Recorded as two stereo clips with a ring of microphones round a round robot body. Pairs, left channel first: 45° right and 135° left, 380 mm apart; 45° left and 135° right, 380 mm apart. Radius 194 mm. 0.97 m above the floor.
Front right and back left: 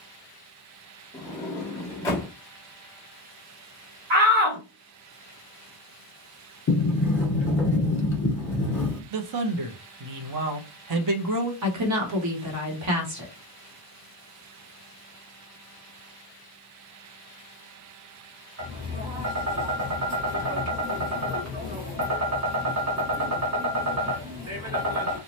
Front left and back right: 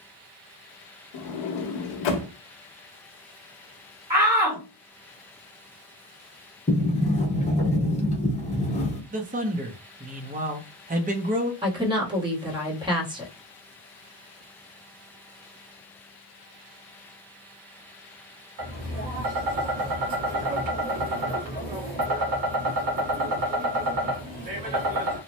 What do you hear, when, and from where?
1.1 s a sliding door: 35° left, 0.6 m
4.1 s a shout: 150° left, 0.9 m
6.7 s a sliding door: 15° right, 1.0 m
9.1 s a man speaking: 160° left, 0.6 m
11.6 s a woman speaking: 150° left, 1.1 m
18.6 s tapping: 175° right, 1.2 m